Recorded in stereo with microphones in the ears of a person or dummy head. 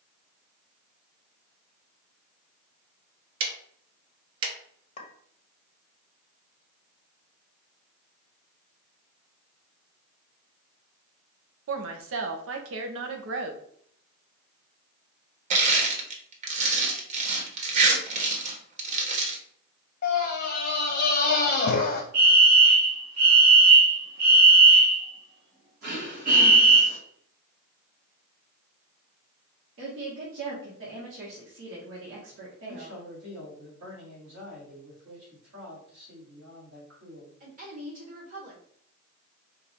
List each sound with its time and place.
3.4 s ticking: 80° right, 1.1 m
5.0 s a clink: 35° left (ahead or behind), 1.0 m
11.7 s a woman speaking: 85° right, 0.9 m
15.5 s crushing: 45° right (ahead or behind), 1.2 m
20.0 s a scream: 55° left (ahead or behind), 0.8 m
22.1 s a fire alarm: 45° right (ahead or behind), 1.5 m
25.8 s throat clearing: 50° right (ahead or behind), 1.9 m
29.8 s a woman speaking: 85° right, 1.4 m
32.7 s a man speaking: 65° right (ahead or behind), 2.5 m
37.4 s a woman speaking: 40° right (ahead or behind), 1.8 m